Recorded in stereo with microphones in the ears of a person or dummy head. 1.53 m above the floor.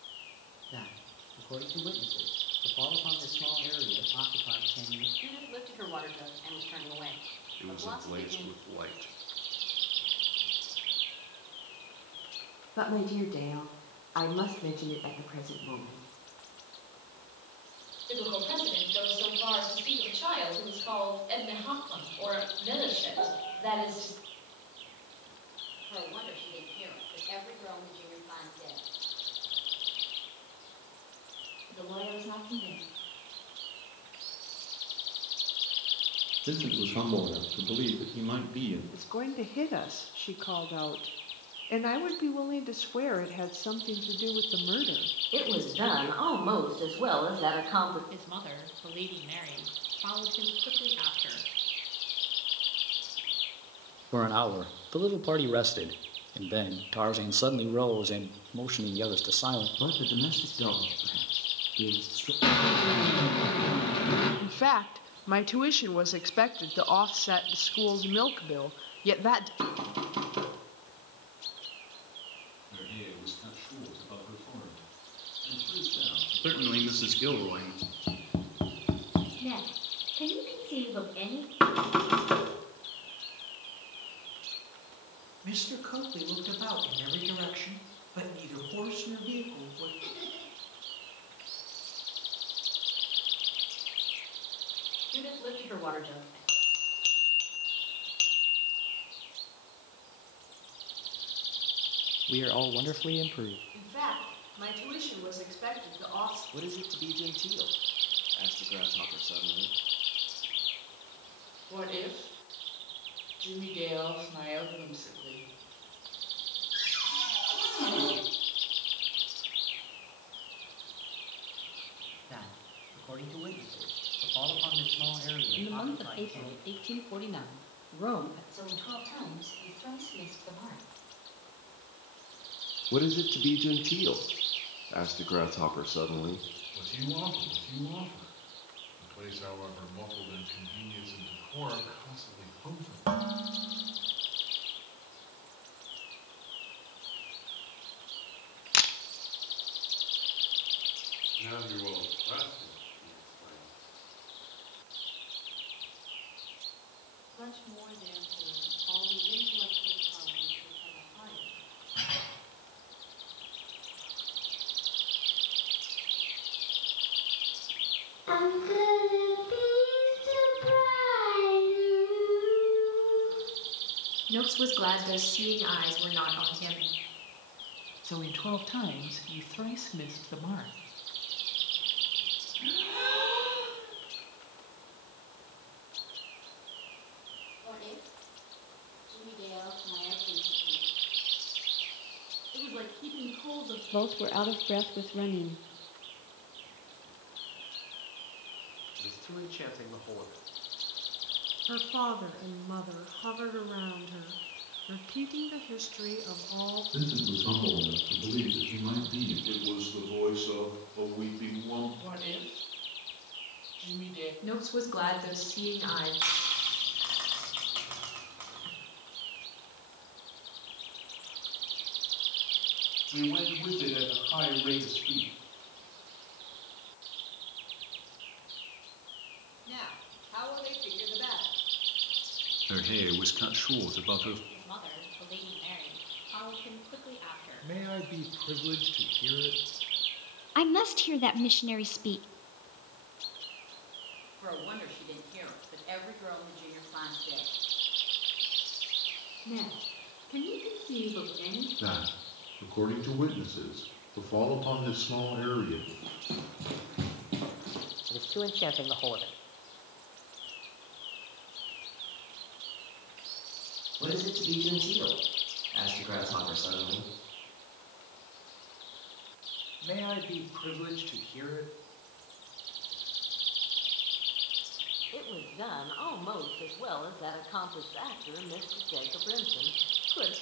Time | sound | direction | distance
0.7 | a man speaking | 25° left (ahead or behind) | 1.8 m
5.2 | a woman speaking | centre (ahead or behind) | 3 m
7.6 | a man speaking | 70° right (ahead or behind) | 1.3 m
12.8 | a woman speaking | 70° left (ahead or behind) | 1.3 m
18.1 | a woman speaking | 5° right (ahead or behind) | 7 m
23.2 | a piano | 75° right (ahead or behind) | 4 m
25.9 | a woman speaking | 10° left (ahead or behind) | 6.5 m
31.7 | a woman speaking | 35° left (ahead or behind) | 6.5 m
36.5 | a man speaking | 35° right (ahead or behind) | 2.5 m
38.9 | a woman speaking | 40° left (ahead or behind) | 1.0 m
45.3 | a woman speaking | 30° right (ahead or behind) | 2 m
48.1 | a woman speaking | 40° right (ahead or behind) | 1.3 m
54.1 | a man speaking | 15° right (ahead or behind) | 0.9 m
59.8 | a man speaking | 75° left (ahead or behind) | 1.0 m
62.4 | a drill | 30° left (ahead or behind) | 3 m
64.4 | a woman speaking | 80° left | 0.6 m
69.6 | knocking | 25° right (ahead or behind) | 1.6 m
72.7 | a man speaking | 35° left (ahead or behind) | 7.5 m
76.4 | a man speaking | 55° right (ahead or behind) | 1.5 m
77.8 | tapping | 20° left (ahead or behind) | 0.6 m
79.4 | a woman speaking | 10° left (ahead or behind) | 3 m
81.6 | knocking | centre (ahead or behind) | 1.6 m
85.4 | a man speaking | 70° right (ahead or behind) | 3 m
90.0 | laughter | 40° left (ahead or behind) | 6.5 m
95.1 | a woman speaking | 10° left (ahead or behind) | 4.5 m
96.5 | a bell | 60° left (ahead or behind) | 1.3 m
102.3 | a man speaking | 40° left (ahead or behind) | 0.6 m
103.7 | a woman speaking | 85° right | 4 m
106.5 | a man speaking | 35° right (ahead or behind) | 1.3 m
111.7 | a woman speaking | 5° right (ahead or behind) | 5.5 m
116.7 | a cupboard door | 35° left (ahead or behind) | 7.5 m
122.3 | a man speaking | centre (ahead or behind) | 2.5 m
125.6 | a man speaking | 30° left (ahead or behind) | 1.4 m
128.5 | a woman speaking | 20° left (ahead or behind) | 6 m
132.9 | a man speaking | 55° left (ahead or behind) | 0.9 m
136.7 | a man speaking | centre (ahead or behind) | 5 m
143.1 | dishes clattering | 35° right (ahead or behind) | 0.9 m
148.7 | a camera shutter | 50° left (ahead or behind) | 0.7 m
151.4 | a man speaking | 40° left (ahead or behind) | 3 m
157.3 | a woman speaking | 5° left (ahead or behind) | 5.5 m
161.9 | dishes clattering | 35° left (ahead or behind) | 7.5 m
168.3 | singing | 65° left (ahead or behind) | 1.4 m
174.3 | a woman speaking | 90° right | 2.5 m
178.0 | a woman speaking | 45° left (ahead or behind) | 1.3 m
182.6 | a gasp | 15° right (ahead or behind) | 5.5 m
187.6 | a woman speaking | 30° left (ahead or behind) | 4 m
192.5 | a woman speaking | 35° right (ahead or behind) | 2.5 m
193.9 | a woman speaking | 45° left (ahead or behind) | 0.8 m
199.0 | a man speaking | 85° left | 2 m
201.7 | a woman speaking | 70° right (ahead or behind) | 1.1 m
206.9 | a man speaking | 25° right (ahead or behind) | 7.5 m
209.4 | a man speaking | 70° right (ahead or behind) | 3.5 m
212.0 | a woman speaking | 5° left (ahead or behind) | 6.5 m
214.4 | a woman speaking | 60° left (ahead or behind) | 2.5 m
216.2 | frying | 15° right (ahead or behind) | 1.3 m
223.1 | a man speaking | 35° left (ahead or behind) | 7.5 m
229.7 | a woman speaking | 60° left (ahead or behind) | 3 m
232.7 | a man speaking | 80° right | 1.0 m
234.5 | a woman speaking | 35° left (ahead or behind) | 2.5 m
237.6 | a man speaking | 50° right (ahead or behind) | 1.2 m
240.6 | a woman speaking | 45° left (ahead or behind) | 0.7 m
244.4 | a woman speaking | 60° right (ahead or behind) | 2.5 m
249.4 | a woman speaking | 65° left (ahead or behind) | 3 m
251.8 | a man speaking | 85° left | 2.5 m
255.9 | running footsteps | 40° right (ahead or behind) | 2.5 m
258.1 | a man speaking | 20° left (ahead or behind) | 0.7 m
264.0 | a man speaking | 25° right (ahead or behind) | 7.5 m
269.8 | a man speaking | 60° left (ahead or behind) | 2.5 m
275.1 | a woman speaking | 25° left (ahead or behind) | 1.6 m